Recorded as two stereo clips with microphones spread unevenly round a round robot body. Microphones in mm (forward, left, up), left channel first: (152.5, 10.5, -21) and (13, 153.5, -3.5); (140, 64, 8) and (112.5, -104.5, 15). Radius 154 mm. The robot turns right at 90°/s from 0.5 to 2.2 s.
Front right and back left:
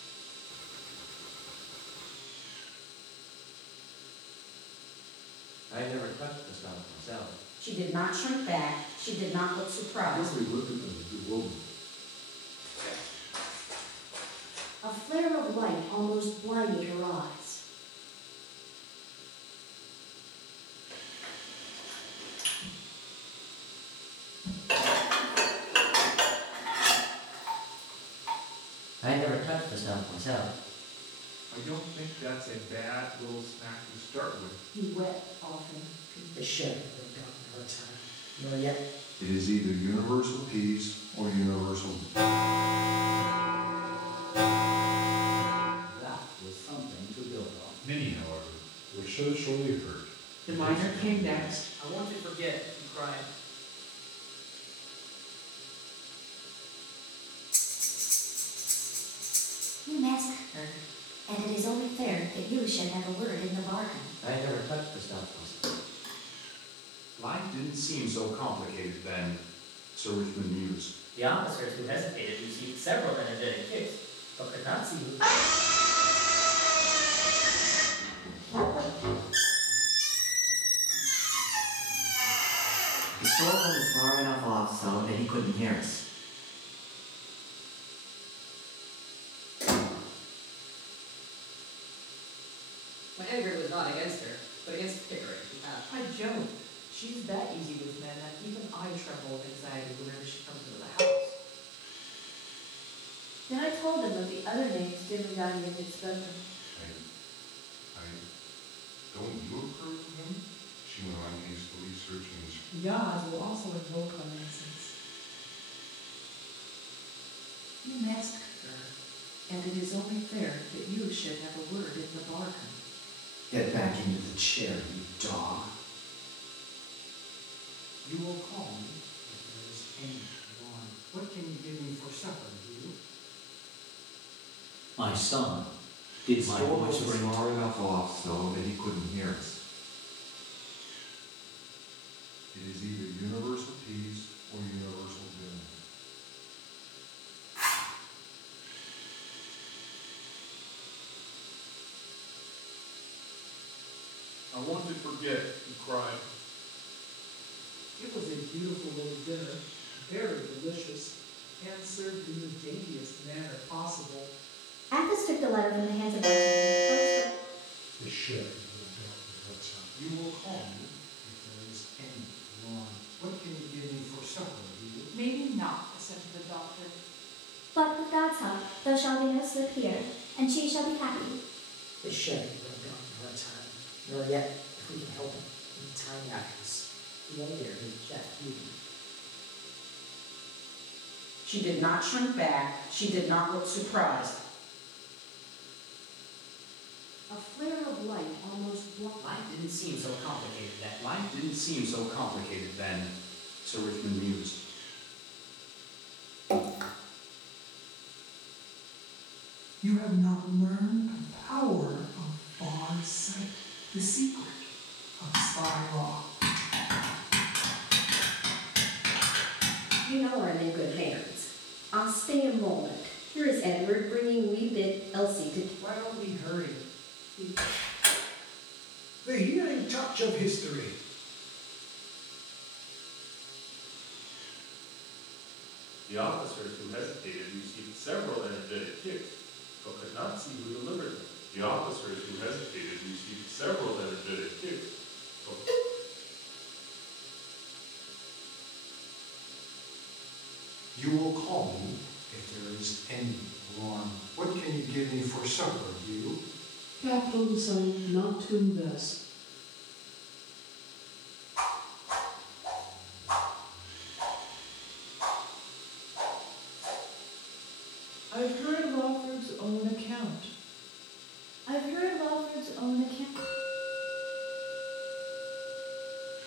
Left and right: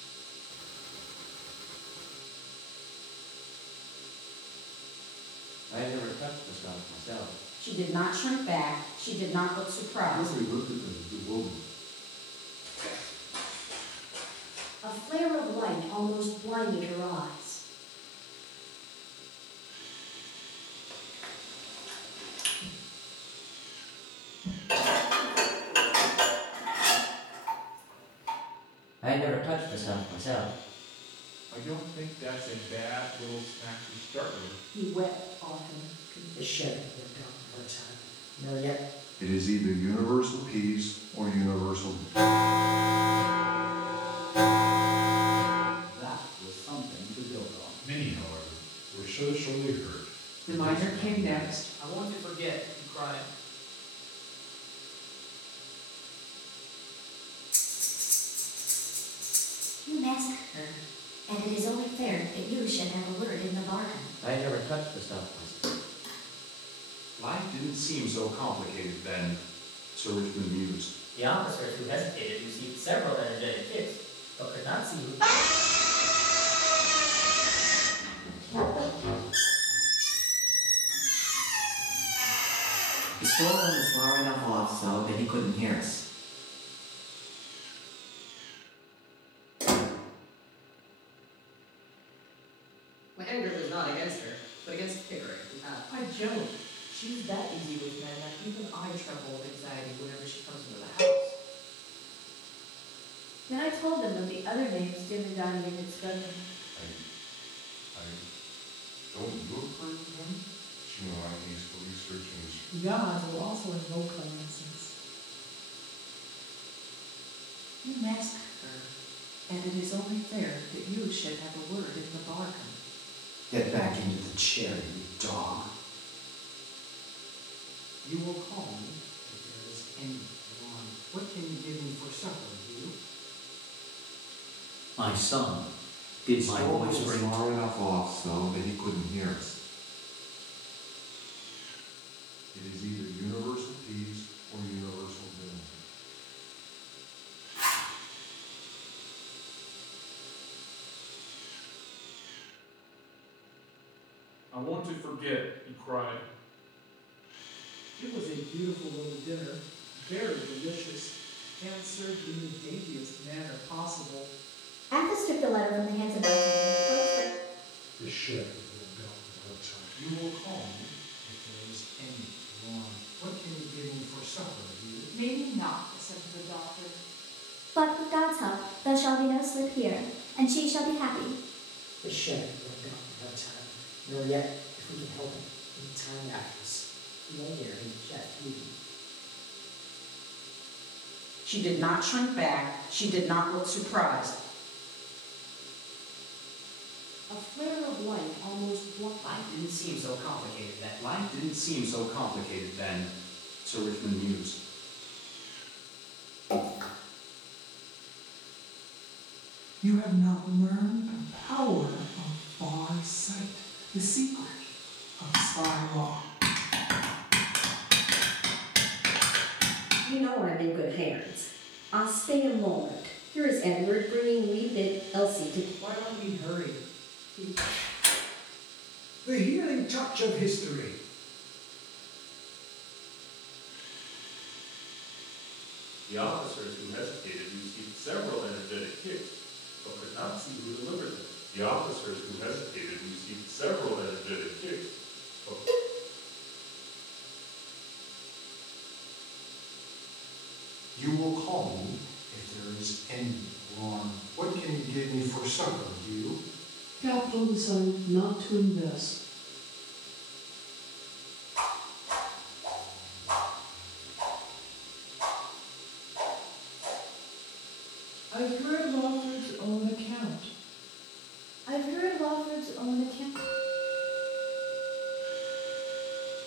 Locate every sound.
5.7 s a man speaking: 25° left, 1.0 m
7.6 s a woman speaking: 25° left, 1.3 m
10.0 s a man speaking: 55° right, 0.9 m
12.7 s footsteps: 20° left, 1.7 m; by 14.7 s 55° left, 0.9 m
14.8 s a woman speaking: 155° left, 1.1 m
20.9 s chewing: 5° right, 0.9 m
22.6 s a whoosh: 130° right, 0.8 m
24.7 s dishes clattering: 45° left, 1.7 m
29.0 s a man speaking: 160° left, 0.9 m
31.5 s a man speaking: 105° left, 0.6 m
34.7 s a woman speaking: 10° right, 1.7 m
36.4 s a man speaking: 65° left, 1.3 m
39.2 s a man speaking: 15° right, 0.7 m
42.1 s an alarm: straight ahead, 1.6 m
45.8 s a man speaking: 10° right, 1.8 m
47.8 s a man speaking: 150° left, 0.9 m
50.5 s a woman speaking: 100° left, 0.6 m
51.8 s a man speaking: 45° left, 1.6 m
57.5 s breathing: straight ahead, 1.1 m
59.9 s a woman speaking: 60° left, 1.1 m
64.2 s a man speaking: 5° left, 0.8 m
65.6 s a thud: 25° left, 0.8 m
67.2 s a man speaking: straight ahead, 1.5 m
71.2 s a man speaking: 60° left, 1.3 m
75.2 s a scream: 35° left, 1.2 m
78.0 s a squeak: 55° left, 1.2 m
83.2 s a man speaking: 125° right, 0.8 m
89.6 s a door slam: 40° right, 1.2 m
93.2 s a man speaking: 5° left, 1.8 m
95.9 s a woman speaking: 50° left, 1.0 m
101.0 s a cowbell: 65° left, 1.0 m
103.5 s a woman speaking: 115° right, 1.1 m
106.8 s a man speaking: 5° left, 1.8 m
112.7 s a woman speaking: 75° right, 0.6 m
117.8 s a woman speaking: 50° right, 0.7 m
123.5 s a man speaking: 25° right, 1.0 m
128.0 s a man speaking: 115° right, 1.1 m
135.0 s a man speaking: 5° left, 1.2 m
136.4 s a man speaking: 95° right, 0.6 m
142.5 s a man speaking: 120° left, 0.6 m
147.6 s a zipper: 35° left, 0.9 m
154.5 s a man speaking: straight ahead, 1.5 m
158.0 s a woman speaking: 165° right, 0.9 m
164.9 s a woman speaking: 65° left, 0.6 m
166.2 s a buzzer: 45° left, 1.8 m
168.0 s a man speaking: 175° left, 0.8 m
169.9 s a man speaking: 115° left, 1.0 m
175.1 s a woman speaking: 90° left, 0.7 m
177.8 s a woman speaking: 40° right, 0.6 m
182.0 s a man speaking: 30° left, 1.3 m
187.3 s a man speaking: 30° left, 1.6 m
191.4 s a woman speaking: 10° right, 1.7 m
197.3 s a woman speaking: 85° right, 0.7 m
199.2 s a man speaking: 110° left, 1.1 m
201.0 s a man speaking: 10° left, 1.3 m
206.5 s dripping: 90° left, 0.5 m
209.8 s a woman speaking: 150° right, 1.2 m
215.3 s tapping: 70° right, 0.8 m
220.1 s a woman speaking: 135° right, 0.6 m
225.8 s a woman speaking: 170° right, 0.8 m
227.6 s a door slam: 35° left, 1.9 m
229.2 s a man speaking: 30° left, 1.6 m
236.1 s a man speaking: 40° left, 1.6 m
241.5 s a man speaking: 35° left, 1.8 m
245.7 s a cowbell: 55° right, 1.1 m
250.9 s a man speaking: 40° left, 1.7 m
257.0 s a woman speaking: 115° right, 0.6 m
261.6 s a whoosh: 70° right, 0.8 m
268.3 s a woman speaking: 35° left, 1.5 m
271.7 s a woman speaking: 95° left, 0.6 m
273.4 s a bell: 5° left, 1.2 m